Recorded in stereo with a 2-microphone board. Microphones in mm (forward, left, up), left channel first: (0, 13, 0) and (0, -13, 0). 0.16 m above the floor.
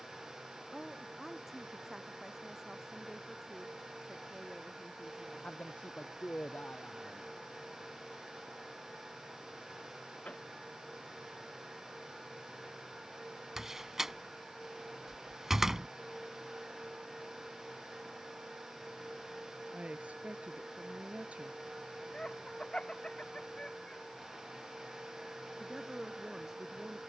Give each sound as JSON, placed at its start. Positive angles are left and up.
{"t": 0.7, "sound": "a woman speaking", "side_deg": -5}
{"t": 5.4, "sound": "a man speaking", "side_deg": 70}
{"t": 10.2, "sound": "a gunshot", "side_deg": 65}
{"t": 13.6, "sound": "a door slam", "side_deg": -15}
{"t": 19.7, "sound": "a woman speaking", "side_deg": -60}
{"t": 22.1, "sound": "laughter", "side_deg": 35}
{"t": 25.6, "sound": "a woman speaking", "side_deg": -20}